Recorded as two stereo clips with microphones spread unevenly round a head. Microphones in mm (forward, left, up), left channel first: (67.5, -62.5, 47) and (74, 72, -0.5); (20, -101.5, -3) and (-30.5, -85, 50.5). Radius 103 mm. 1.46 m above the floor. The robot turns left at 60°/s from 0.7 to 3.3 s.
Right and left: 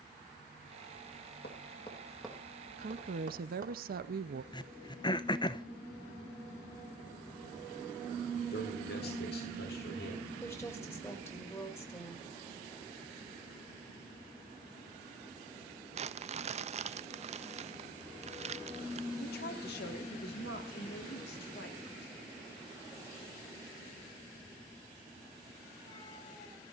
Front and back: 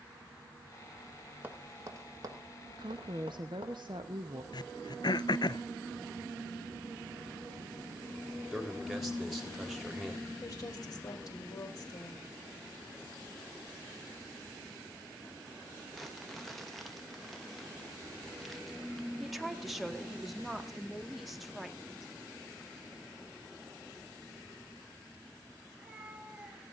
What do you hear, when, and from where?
1.4 s tapping: 135° right, 2 m; by 3.8 s 115° left, 2 m
2.8 s a woman speaking: 130° left, 0.8 m; by 4.4 s 100° left, 0.8 m
4.5 s throat clearing: 50° right, 0.7 m
8.5 s a man speaking: 110° right, 4 m
10.4 s a woman speaking: 25° right, 5 m
15.9 s crumpling: 55° left, 0.6 m
19.2 s a woman speaking: 110° right, 1.8 m
25.7 s a cat meowing: 155° right, 3.5 m